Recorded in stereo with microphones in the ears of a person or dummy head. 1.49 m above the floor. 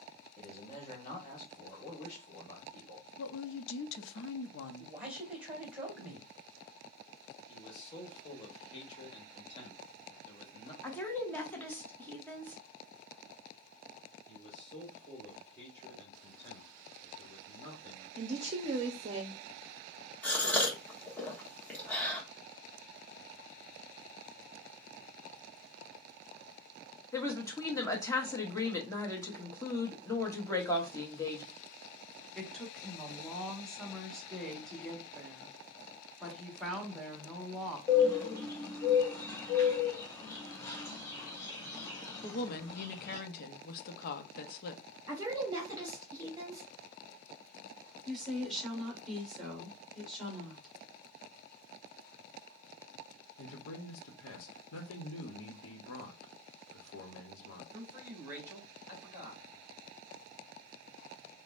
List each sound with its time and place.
0.4 s a man speaking: 30° left (ahead or behind), 1.5 m
3.2 s a woman speaking: 65° left (ahead or behind), 0.6 m
4.8 s a man speaking: 10° right (ahead or behind), 1.5 m
7.5 s a man speaking: 30° left (ahead or behind), 1.3 m
10.8 s a woman speaking: 10° left (ahead or behind), 0.8 m
14.3 s a man speaking: 20° left (ahead or behind), 1.6 m
18.2 s a woman speaking: 35° right (ahead or behind), 0.6 m
20.2 s a gasp: 5° left (ahead or behind), 0.9 m
27.1 s a woman speaking: 15° left (ahead or behind), 1.0 m
32.4 s a woman speaking: centre (ahead or behind), 1.2 m
37.9 s a bird: 15° left (ahead or behind), 0.8 m
42.2 s a woman speaking: 55° left (ahead or behind), 0.6 m
45.1 s a woman speaking: 15° right (ahead or behind), 2.5 m
48.0 s a woman speaking: centre (ahead or behind), 1.7 m
53.4 s a man speaking: 70° left (ahead or behind), 0.8 m
57.7 s a man speaking: 10° right (ahead or behind), 2.0 m